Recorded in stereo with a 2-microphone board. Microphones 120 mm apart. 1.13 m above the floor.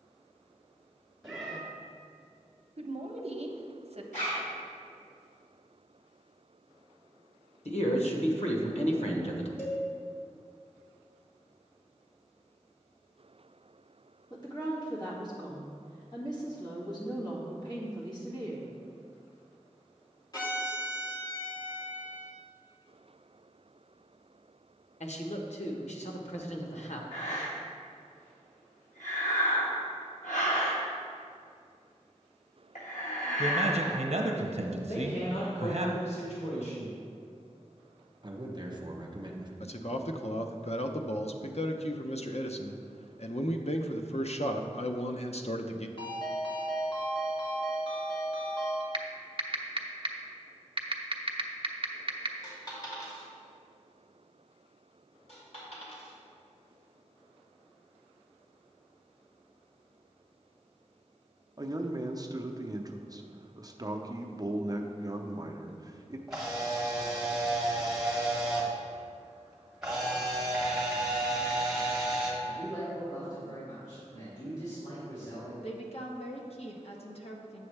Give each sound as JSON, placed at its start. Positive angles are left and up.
{"t": 1.2, "sound": "a cat meowing", "side_deg": 0, "distance_m": 1.7}
{"t": 2.8, "sound": "a woman speaking", "side_deg": -60, "distance_m": 0.8}
{"t": 4.1, "sound": "a zipper", "side_deg": 75, "distance_m": 2.5}
{"t": 7.7, "sound": "a man speaking", "side_deg": 60, "distance_m": 1.0}
{"t": 9.6, "sound": "a cowbell", "side_deg": 20, "distance_m": 1.6}
{"t": 14.3, "sound": "a woman speaking", "side_deg": 35, "distance_m": 2.0}
{"t": 20.3, "sound": "a violin", "side_deg": 35, "distance_m": 1.5}
{"t": 25.0, "sound": "a man speaking", "side_deg": 65, "distance_m": 1.0}
{"t": 27.1, "sound": "breathing", "side_deg": 85, "distance_m": 1.4}
{"t": 33.4, "sound": "a man speaking", "side_deg": -60, "distance_m": 0.9}
{"t": 34.9, "sound": "a man speaking", "side_deg": 60, "distance_m": 1.4}
{"t": 38.2, "sound": "a man speaking", "side_deg": -35, "distance_m": 1.0}
{"t": 39.6, "sound": "a man speaking", "side_deg": 60, "distance_m": 0.5}
{"t": 46.0, "sound": "a ringtone", "side_deg": 45, "distance_m": 1.7}
{"t": 48.9, "sound": "typing on a keyboard", "side_deg": -45, "distance_m": 0.6}
{"t": 52.4, "sound": "a dropped coin", "side_deg": 30, "distance_m": 1.9}
{"t": 55.3, "sound": "a dropped coin", "side_deg": 55, "distance_m": 2.5}
{"t": 61.6, "sound": "a man speaking", "side_deg": -30, "distance_m": 0.6}
{"t": 66.3, "sound": "a camera shutter", "side_deg": -5, "distance_m": 1.5}
{"t": 72.4, "sound": "a man speaking", "side_deg": 80, "distance_m": 2.5}
{"t": 75.6, "sound": "a woman speaking", "side_deg": 55, "distance_m": 1.0}